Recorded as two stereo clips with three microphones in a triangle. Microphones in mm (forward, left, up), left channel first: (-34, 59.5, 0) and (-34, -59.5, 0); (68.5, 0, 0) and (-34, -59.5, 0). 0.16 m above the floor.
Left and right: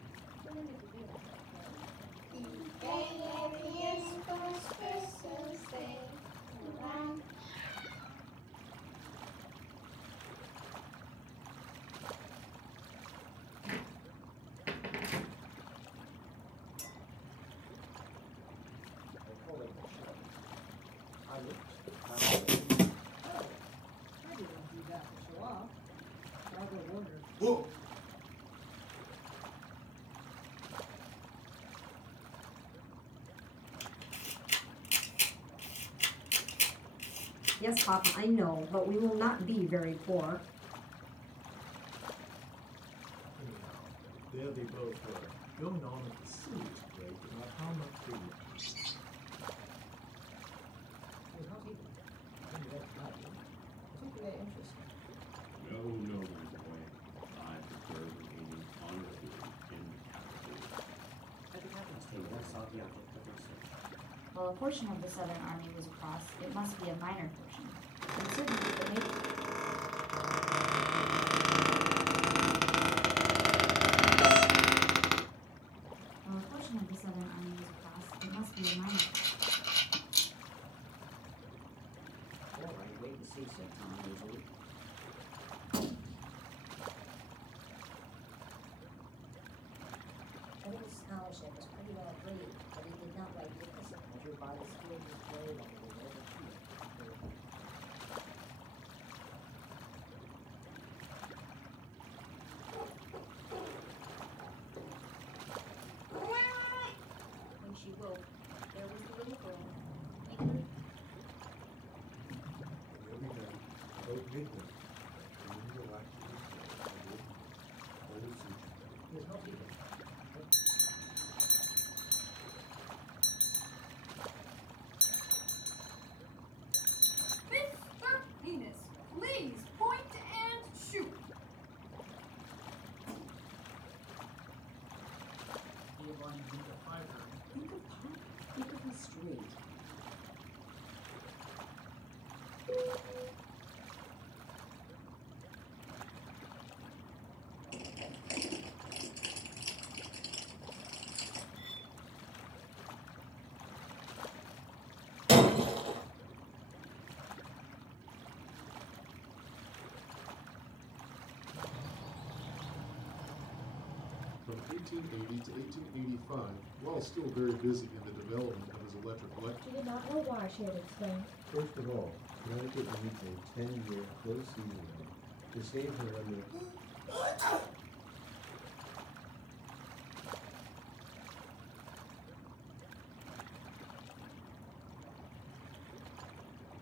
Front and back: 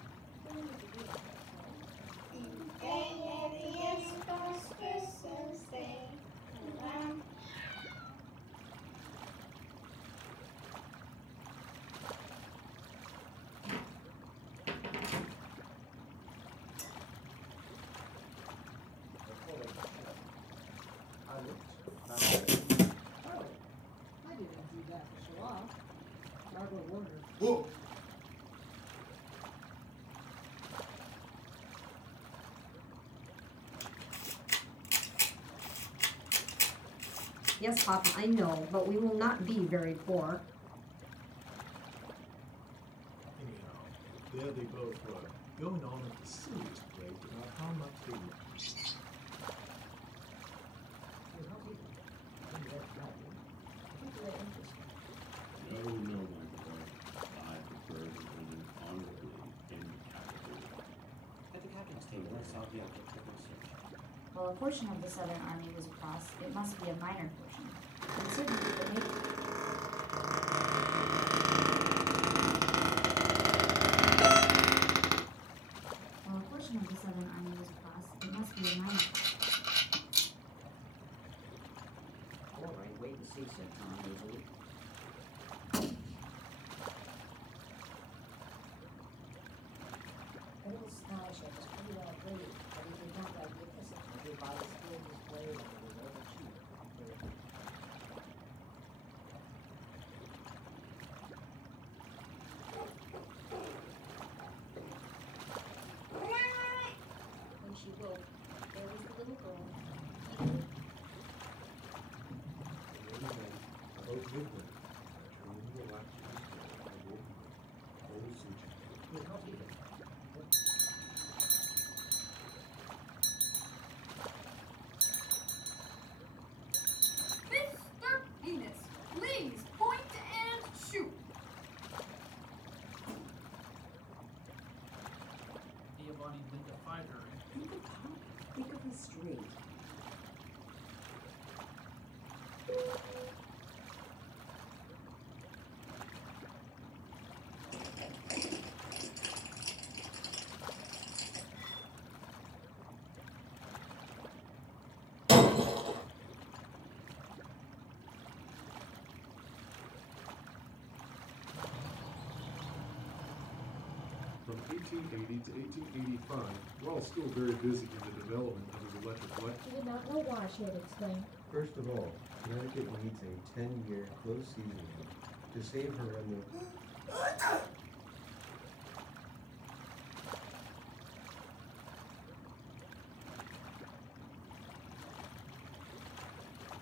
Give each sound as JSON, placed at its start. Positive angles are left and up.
{"t": 0.4, "sound": "a woman speaking", "azimuth_deg": 0, "distance_m": 3.5}
{"t": 2.3, "sound": "singing", "azimuth_deg": 20, "distance_m": 3.0}
{"t": 7.3, "sound": "a cat meowing", "azimuth_deg": 0, "distance_m": 2.5}
{"t": 13.6, "sound": "a cupboard door", "azimuth_deg": -165, "distance_m": 1.0}
{"t": 16.8, "sound": "a clink", "azimuth_deg": 0, "distance_m": 3.0}
{"t": 19.2, "sound": "a man speaking", "azimuth_deg": 65, "distance_m": 1.6}
{"t": 21.9, "sound": "tape being pulled", "azimuth_deg": 10, "distance_m": 0.5}
{"t": 23.2, "sound": "a woman speaking", "azimuth_deg": 15, "distance_m": 3.0}
{"t": 27.4, "sound": "a shout", "azimuth_deg": 40, "distance_m": 1.3}
{"t": 33.8, "sound": "a camera shutter", "azimuth_deg": 95, "distance_m": 0.9}
{"t": 37.6, "sound": "a woman speaking", "azimuth_deg": 105, "distance_m": 1.0}
{"t": 43.4, "sound": "a man speaking", "azimuth_deg": 120, "distance_m": 1.0}
{"t": 48.4, "sound": "a bird", "azimuth_deg": -5, "distance_m": 3.0}
{"t": 51.3, "sound": "a man speaking", "azimuth_deg": 5, "distance_m": 1.9}
{"t": 55.6, "sound": "a man speaking", "azimuth_deg": 170, "distance_m": 2.5}
{"t": 61.5, "sound": "a man speaking", "azimuth_deg": -150, "distance_m": 2.0}
{"t": 64.3, "sound": "a woman speaking", "azimuth_deg": -140, "distance_m": 1.3}
{"t": 68.0, "sound": "a squeak", "azimuth_deg": 175, "distance_m": 0.8}
{"t": 74.2, "sound": "a doorbell", "azimuth_deg": -165, "distance_m": 2.5}
{"t": 76.2, "sound": "a woman speaking", "azimuth_deg": 40, "distance_m": 1.6}
{"t": 78.2, "sound": "breathing", "azimuth_deg": 150, "distance_m": 1.2}
{"t": 82.6, "sound": "a man speaking", "azimuth_deg": 75, "distance_m": 1.2}
{"t": 85.7, "sound": "a gunshot", "azimuth_deg": -60, "distance_m": 0.5}
{"t": 90.6, "sound": "a woman speaking", "azimuth_deg": -5, "distance_m": 3.5}
{"t": 94.1, "sound": "a man speaking", "azimuth_deg": -80, "distance_m": 1.0}
{"t": 97.2, "sound": "a thud", "azimuth_deg": -40, "distance_m": 1.4}
{"t": 102.7, "sound": "a cat meowing", "azimuth_deg": 30, "distance_m": 3.0}
{"t": 107.6, "sound": "a woman speaking", "azimuth_deg": -165, "distance_m": 1.6}
{"t": 109.6, "sound": "a sliding door", "azimuth_deg": 85, "distance_m": 0.5}
{"t": 112.9, "sound": "a man speaking", "azimuth_deg": -155, "distance_m": 2.5}
{"t": 119.1, "sound": "a man speaking", "azimuth_deg": 115, "distance_m": 1.7}
{"t": 120.5, "sound": "a bell", "azimuth_deg": 170, "distance_m": 0.6}
{"t": 127.5, "sound": "a shout", "azimuth_deg": -60, "distance_m": 1.5}
{"t": 133.0, "sound": "a gunshot", "azimuth_deg": -5, "distance_m": 3.0}
{"t": 136.0, "sound": "a man speaking", "azimuth_deg": -55, "distance_m": 1.6}
{"t": 137.5, "sound": "a woman speaking", "azimuth_deg": 85, "distance_m": 1.4}
{"t": 142.7, "sound": "a piano", "azimuth_deg": -160, "distance_m": 2.0}
{"t": 147.7, "sound": "crushing", "azimuth_deg": 70, "distance_m": 1.5}
{"t": 151.6, "sound": "cutlery clinking", "azimuth_deg": 100, "distance_m": 1.5}
{"t": 155.3, "sound": "breaking glass", "azimuth_deg": -120, "distance_m": 1.3}
{"t": 161.5, "sound": "a bird", "azimuth_deg": 45, "distance_m": 2.0}
{"t": 164.5, "sound": "a man speaking", "azimuth_deg": -90, "distance_m": 1.2}
{"t": 169.6, "sound": "a woman speaking", "azimuth_deg": -20, "distance_m": 2.5}
{"t": 171.5, "sound": "a man speaking", "azimuth_deg": 135, "distance_m": 2.0}
{"t": 176.5, "sound": "a sneeze", "azimuth_deg": -90, "distance_m": 1.5}